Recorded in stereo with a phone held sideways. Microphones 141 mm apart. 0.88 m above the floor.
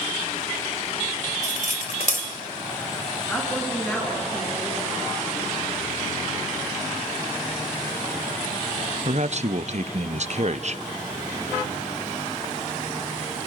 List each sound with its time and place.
1.4 s cutlery clinking: 65° left (ahead or behind), 2.5 m
3.3 s a woman speaking: 15° left (ahead or behind), 8 m
9.1 s a man speaking: 55° right (ahead or behind), 0.6 m